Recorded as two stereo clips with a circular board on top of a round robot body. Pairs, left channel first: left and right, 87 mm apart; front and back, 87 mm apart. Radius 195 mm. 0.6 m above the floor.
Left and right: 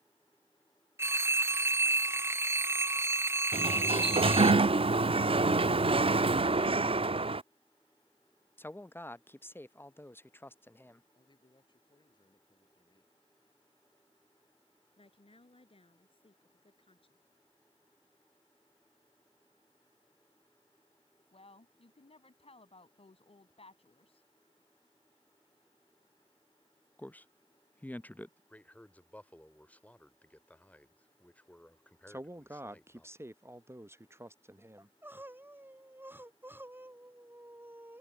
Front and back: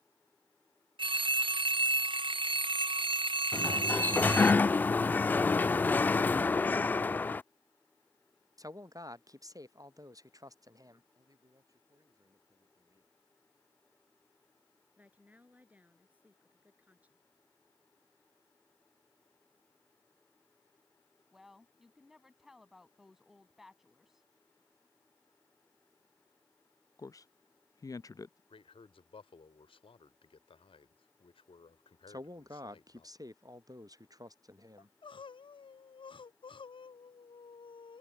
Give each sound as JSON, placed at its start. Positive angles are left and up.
{"t": 1.0, "sound": "a phone ringing", "azimuth_deg": -155}
{"t": 3.5, "sound": "a sliding door", "azimuth_deg": -70}
{"t": 8.6, "sound": "a man speaking", "azimuth_deg": 150}
{"t": 11.2, "sound": "a man speaking", "azimuth_deg": 130}
{"t": 15.0, "sound": "a woman speaking", "azimuth_deg": 105}
{"t": 21.3, "sound": "a woman speaking", "azimuth_deg": 95}
{"t": 27.0, "sound": "a man speaking", "azimuth_deg": 25}
{"t": 28.5, "sound": "a man speaking", "azimuth_deg": 15}
{"t": 32.1, "sound": "a man speaking", "azimuth_deg": -145}
{"t": 34.8, "sound": "crying", "azimuth_deg": -25}